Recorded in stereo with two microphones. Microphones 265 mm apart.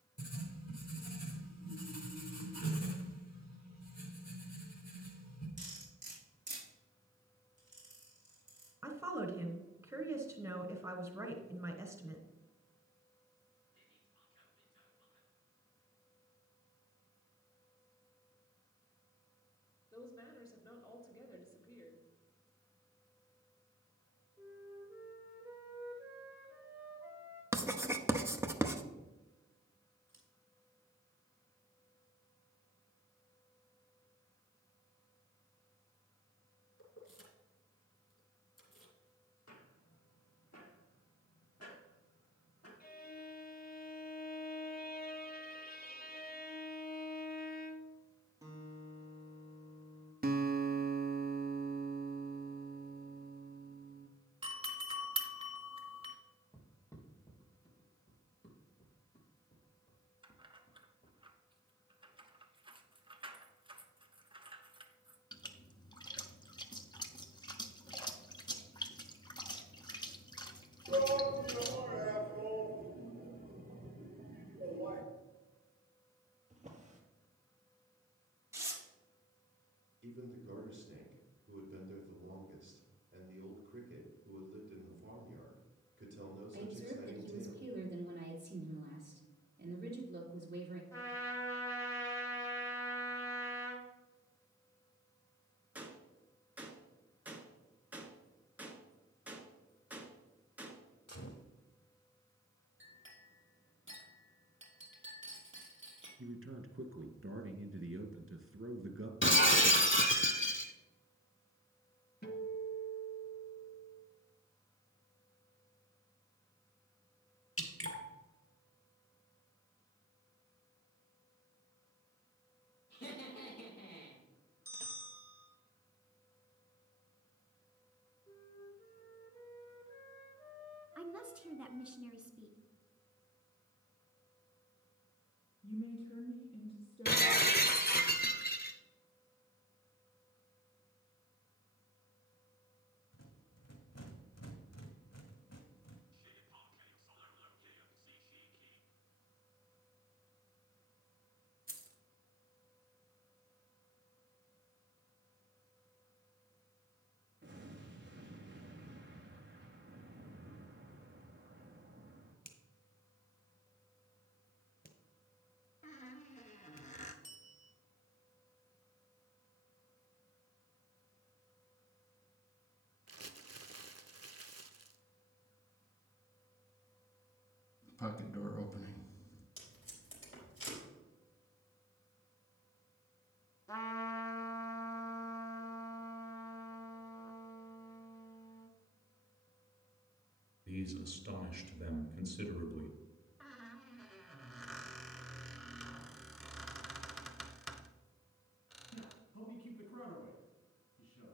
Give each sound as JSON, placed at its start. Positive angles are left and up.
{"t": 0.2, "sound": "writing", "side_deg": 80, "distance_m": 2.5}
{"t": 5.6, "sound": "cutlery clinking", "side_deg": -25, "distance_m": 4.5}
{"t": 8.8, "sound": "a woman speaking", "side_deg": -10, "distance_m": 1.1}
{"t": 13.7, "sound": "whispering", "side_deg": 20, "distance_m": 1.6}
{"t": 19.9, "sound": "a woman speaking", "side_deg": 15, "distance_m": 2.5}
{"t": 24.4, "sound": "a flute", "side_deg": -5, "distance_m": 2.5}
{"t": 27.5, "sound": "writing", "side_deg": -10, "distance_m": 0.7}
{"t": 30.1, "sound": "scissors", "side_deg": -65, "distance_m": 4.0}
{"t": 36.8, "sound": "keys jangling", "side_deg": 65, "distance_m": 2.5}
{"t": 39.5, "sound": "footsteps", "side_deg": 80, "distance_m": 2.5}
{"t": 42.8, "sound": "a violin", "side_deg": 35, "distance_m": 0.8}
{"t": 48.4, "sound": "a guitar", "side_deg": -15, "distance_m": 2.0}
{"t": 50.2, "sound": "a guitar", "side_deg": -35, "distance_m": 0.6}
{"t": 54.4, "sound": "a doorbell", "side_deg": -20, "distance_m": 1.5}
{"t": 56.5, "sound": "footsteps", "side_deg": 5, "distance_m": 3.5}
{"t": 60.2, "sound": "keys jangling", "side_deg": -20, "distance_m": 0.9}
{"t": 65.3, "sound": "a splash", "side_deg": 15, "distance_m": 0.9}
{"t": 70.9, "sound": "a shout", "side_deg": -35, "distance_m": 1.8}
{"t": 76.5, "sound": "a drawer", "side_deg": -25, "distance_m": 1.7}
{"t": 78.5, "sound": "tearing paper", "side_deg": -10, "distance_m": 1.9}
{"t": 80.0, "sound": "a man speaking", "side_deg": -45, "distance_m": 4.5}
{"t": 86.5, "sound": "a woman speaking", "side_deg": -40, "distance_m": 3.5}
{"t": 90.9, "sound": "a trumpet", "side_deg": 10, "distance_m": 3.5}
{"t": 95.8, "sound": "a gunshot", "side_deg": -5, "distance_m": 1.5}
{"t": 101.1, "sound": "a gunshot", "side_deg": 70, "distance_m": 1.4}
{"t": 102.8, "sound": "a clink", "side_deg": -50, "distance_m": 2.5}
{"t": 106.2, "sound": "a man speaking", "side_deg": -55, "distance_m": 1.8}
{"t": 109.2, "sound": "breaking glass", "side_deg": 45, "distance_m": 1.2}
{"t": 112.2, "sound": "a guitar", "side_deg": 40, "distance_m": 1.8}
{"t": 117.6, "sound": "dripping", "side_deg": 55, "distance_m": 2.0}
{"t": 122.9, "sound": "laughter", "side_deg": 40, "distance_m": 4.0}
{"t": 124.7, "sound": "a bell", "side_deg": -10, "distance_m": 1.7}
{"t": 128.3, "sound": "a flute", "side_deg": 20, "distance_m": 1.9}
{"t": 130.9, "sound": "a woman speaking", "side_deg": -5, "distance_m": 1.1}
{"t": 135.6, "sound": "a woman speaking", "side_deg": 20, "distance_m": 1.4}
{"t": 137.1, "sound": "breaking glass", "side_deg": 35, "distance_m": 0.9}
{"t": 143.1, "sound": "a rattle", "side_deg": 70, "distance_m": 1.6}
{"t": 146.1, "sound": "whispering", "side_deg": -15, "distance_m": 1.1}
{"t": 151.7, "sound": "keys jangling", "side_deg": -35, "distance_m": 1.2}
{"t": 157.4, "sound": "an explosion", "side_deg": -45, "distance_m": 1.5}
{"t": 162.4, "sound": "a finger snap", "side_deg": 35, "distance_m": 1.2}
{"t": 165.8, "sound": "a squeak", "side_deg": 30, "distance_m": 0.8}
{"t": 167.2, "sound": "a bell", "side_deg": -70, "distance_m": 1.4}
{"t": 173.1, "sound": "crumpling", "side_deg": -65, "distance_m": 0.8}
{"t": 177.8, "sound": "a sliding door", "side_deg": 10, "distance_m": 0.9}
{"t": 179.6, "sound": "tape being pulled", "side_deg": 55, "distance_m": 4.5}
{"t": 183.7, "sound": "a trumpet", "side_deg": 10, "distance_m": 0.8}
{"t": 190.7, "sound": "a man speaking", "side_deg": -40, "distance_m": 2.0}
{"t": 193.4, "sound": "a squeak", "side_deg": 0, "distance_m": 0.9}
{"t": 198.9, "sound": "a man speaking", "side_deg": 65, "distance_m": 4.0}